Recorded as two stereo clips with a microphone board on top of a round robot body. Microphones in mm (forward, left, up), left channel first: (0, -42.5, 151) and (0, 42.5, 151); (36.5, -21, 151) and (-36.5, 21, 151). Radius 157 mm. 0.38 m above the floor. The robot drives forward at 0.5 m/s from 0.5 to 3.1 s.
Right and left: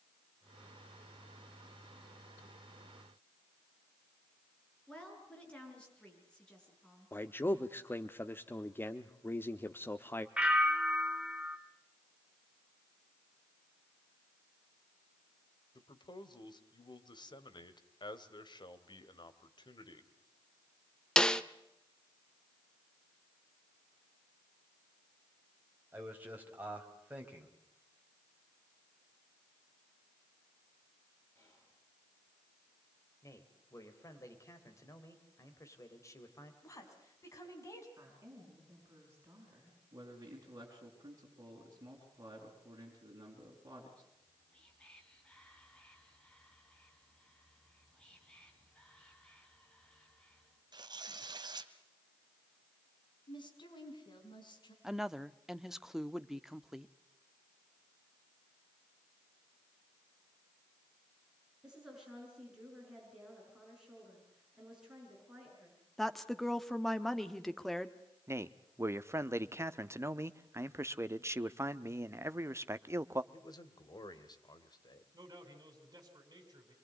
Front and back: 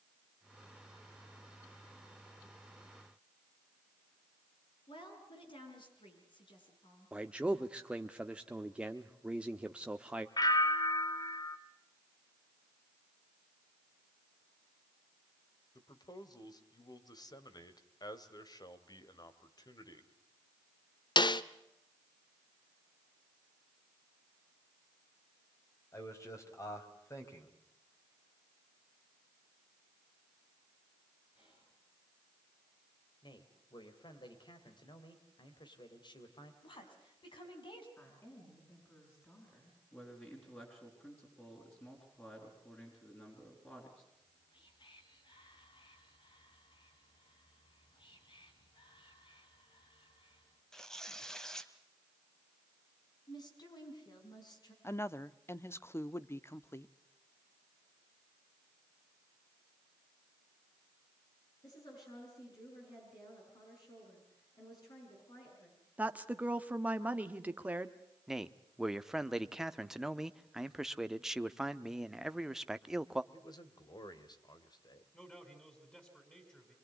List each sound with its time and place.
4.9 s a woman speaking: 10° right, 6.5 m
7.1 s a man speaking: 140° right, 1.1 m
10.4 s a bell: 10° left, 1.4 m
15.8 s a man speaking: 65° right, 2 m
21.2 s a snare drum: 10° right, 0.9 m
25.9 s a man speaking: 20° left, 3.5 m
31.4 s whispering: 30° right, 9 m
33.2 s a man speaking: 40° right, 3 m
36.6 s a woman speaking: 35° right, 5 m
38.0 s a woman speaking: 30° left, 6.5 m
39.9 s a man speaking: 35° left, 5 m
44.1 s whispering: 10° right, 4 m
50.7 s tearing paper: 55° left, 1.3 m
53.3 s a woman speaking: 65° right, 5.5 m
54.8 s a woman speaking: 5° left, 1.0 m
61.6 s a woman speaking: 5° left, 7.5 m
66.0 s a woman speaking: 175° right, 1.4 m
68.3 s a man speaking: 70° left, 1.1 m
73.3 s a man speaking: 60° right, 2.5 m
75.1 s a man speaking: 40° left, 5 m